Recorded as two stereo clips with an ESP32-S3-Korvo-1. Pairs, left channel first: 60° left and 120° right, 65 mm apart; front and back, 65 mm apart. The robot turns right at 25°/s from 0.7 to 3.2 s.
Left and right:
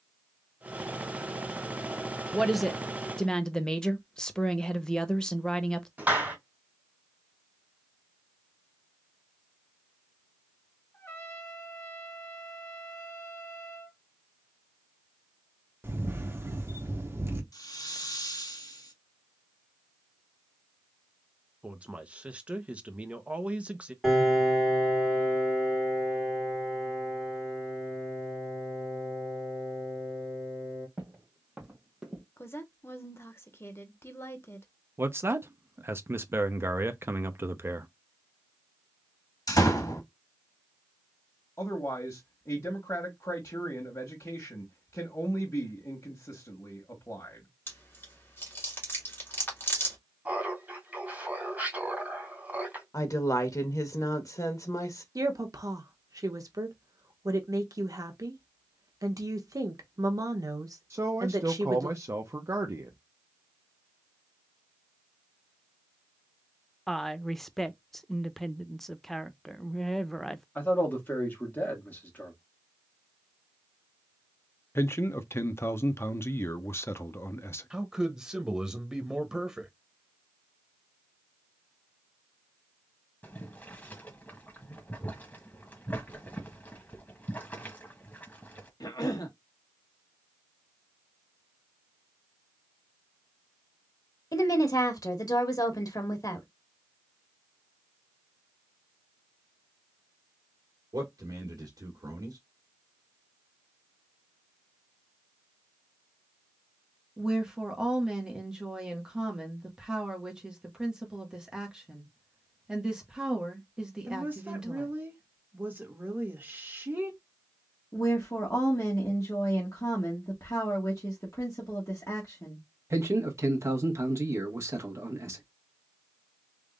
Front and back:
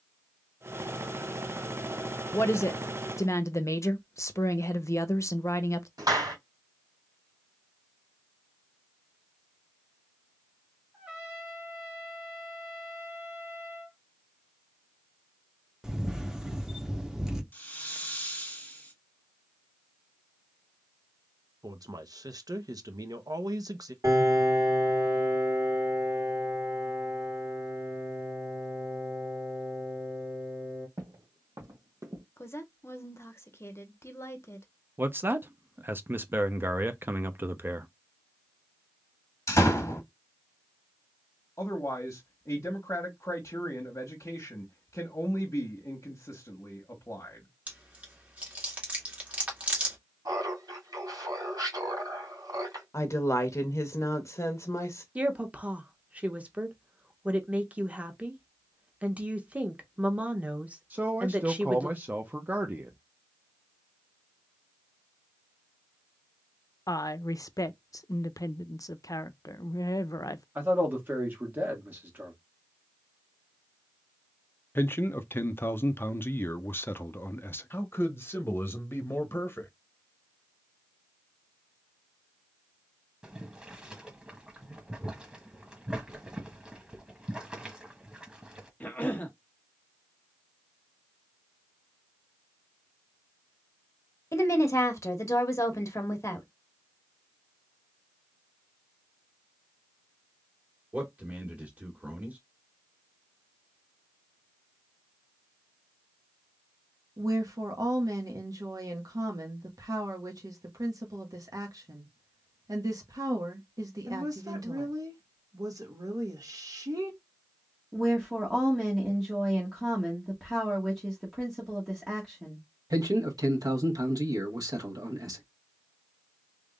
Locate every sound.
2.3 s a woman speaking: 35° right, 0.8 m; by 5.9 s 15° right, 0.8 m
6.0 s a clap: straight behind, 3 m
10.9 s a trumpet: 110° left, 2 m
15.8 s a camera shutter: 100° right, 0.9 m
17.5 s a hiss: 65° left, 1.1 m
21.6 s a man speaking: 170° left, 0.9 m
24.0 s a piano: 150° left, 2.5 m
31.0 s footsteps: 175° left, 3 m; by 32.3 s 160° left, 1.9 m
32.4 s a woman speaking: 30° left, 1.0 m
35.0 s a man speaking: 145° right, 0.6 m
39.5 s a door slam: 40° left, 1.6 m
41.6 s a man speaking: 30° left, 1.4 m
47.7 s chewing: 115° left, 2 m
50.2 s laughter: straight behind, 3 m
52.9 s a woman speaking: 35° left, 1.1 m
55.1 s a woman speaking: 115° right, 1.1 m
60.9 s a man speaking: 125° right, 0.6 m
66.9 s a woman speaking: 25° right, 0.5 m
70.5 s a man speaking: 120° left, 2 m
74.8 s a man speaking: 40° left, 0.6 m
77.7 s a man speaking: 40° right, 0.8 m
83.2 s boiling: 110° left, 1.2 m
88.8 s a cough: 65° left, 1.2 m
94.3 s a woman speaking: 40° left, 1.3 m
100.9 s a man speaking: 115° right, 1.5 m
107.2 s a woman speaking: 160° left, 1.5 m
114.1 s a woman speaking: straight behind, 1.8 m
117.9 s a woman speaking: 100° left, 1.6 m
122.9 s a man speaking: 165° right, 1.3 m